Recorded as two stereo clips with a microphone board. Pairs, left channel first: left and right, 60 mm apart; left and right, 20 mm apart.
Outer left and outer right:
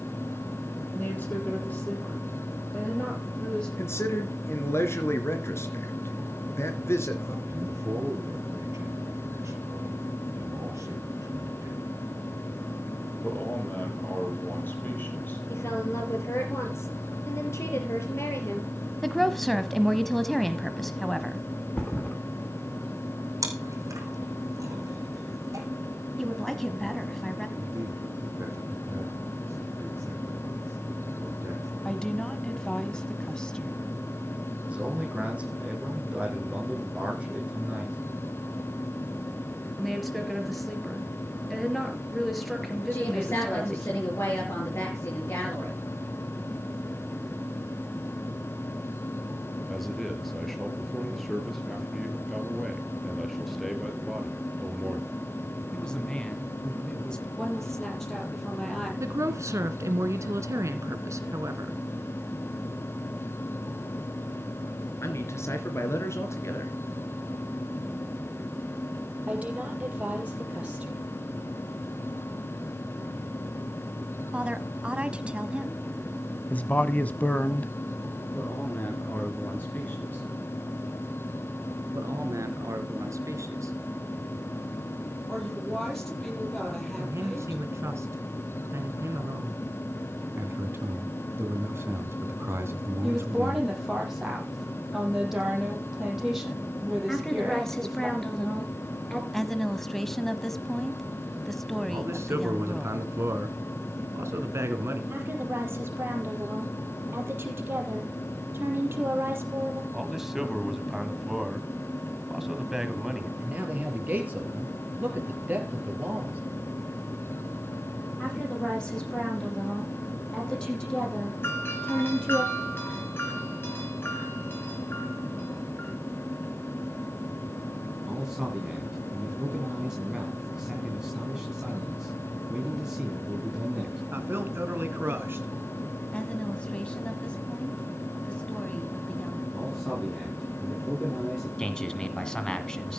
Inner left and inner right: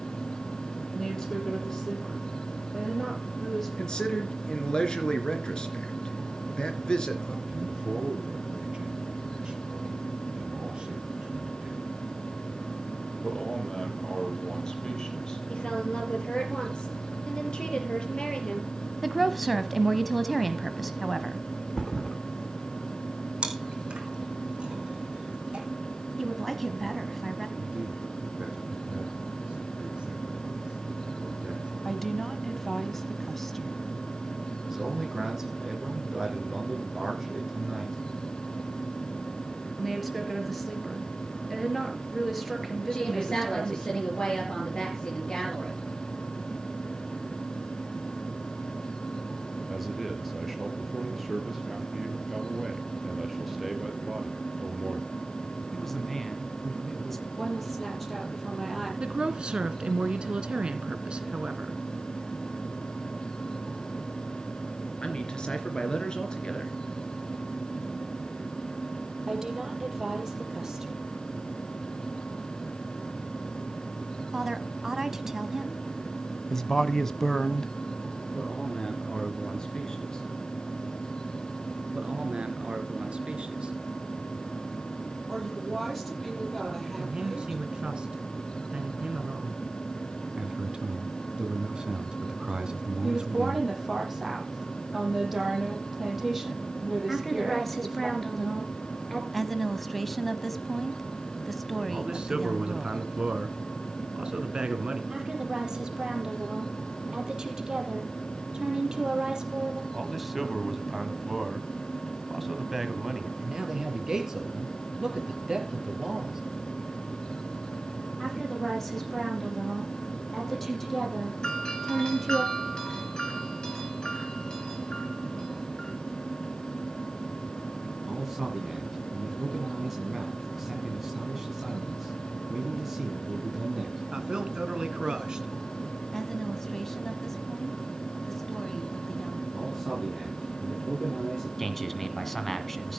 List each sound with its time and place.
0.9 s a woman speaking: 30° left (ahead or behind), 5.5 m; by 3.7 s 10° left (ahead or behind), 8.5 m
3.8 s a man speaking: 45° left (ahead or behind), 2.5 m
7.5 s a man speaking: 45° right (ahead or behind), 3.5 m
13.2 s a man speaking: 35° left (ahead or behind), 5.5 m
15.5 s a woman speaking: 50° left (ahead or behind), 4 m
19.0 s a woman speaking: centre (ahead or behind), 1.0 m
21.8 s a thud: 25° left (ahead or behind), 2.5 m
23.4 s chewing: 65° right (ahead or behind), 3 m
26.2 s a woman speaking: 5° left (ahead or behind), 1.5 m
27.6 s a man speaking: 45° right (ahead or behind), 2.5 m
31.9 s a woman speaking: 15° left (ahead or behind), 1.3 m
34.7 s a man speaking: 20° right (ahead or behind), 9 m
39.8 s a woman speaking: centre (ahead or behind), 4.5 m
42.9 s a woman speaking: 45° left (ahead or behind), 4 m
49.7 s a man speaking: centre (ahead or behind), 3.5 m
55.7 s a man speaking: 15° left (ahead or behind), 1.9 m
57.4 s a woman speaking: 5° left (ahead or behind), 6 m
59.0 s a woman speaking: 60° right (ahead or behind), 1.9 m
65.0 s a man speaking: 50° left (ahead or behind), 3 m
69.3 s a woman speaking: 20° right (ahead or behind), 5 m
74.3 s a woman speaking: 20° right (ahead or behind), 1.1 m
76.5 s a man speaking: 25° left (ahead or behind), 1.1 m
78.4 s a man speaking: 35° left (ahead or behind), 2 m
82.0 s a man speaking: 60° right (ahead or behind), 2.5 m
85.3 s a woman speaking: 5° left (ahead or behind), 7 m
87.0 s a man speaking: 55° right (ahead or behind), 2.5 m
90.4 s a man speaking: 45° right (ahead or behind), 2.5 m
93.0 s a woman speaking: 5° right (ahead or behind), 6.5 m
97.1 s a woman speaking: 10° left (ahead or behind), 3.5 m
99.3 s a woman speaking: 5° left (ahead or behind), 1.0 m
101.9 s a man speaking: 50° right (ahead or behind), 2.5 m
105.1 s a woman speaking: 40° right (ahead or behind), 5 m
109.9 s a man speaking: 5° right (ahead or behind), 1.6 m
113.4 s a man speaking: 25° right (ahead or behind), 4 m
118.2 s a woman speaking: 15° left (ahead or behind), 8.5 m
121.4 s a doorbell: 40° left (ahead or behind), 3.5 m
128.0 s a man speaking: 10° right (ahead or behind), 2 m
134.1 s a man speaking: 40° right (ahead or behind), 2.5 m
136.1 s a woman speaking: 20° left (ahead or behind), 1.5 m
139.5 s a man speaking: 5° left (ahead or behind), 6 m
141.6 s a man speaking: 15° left (ahead or behind), 2.0 m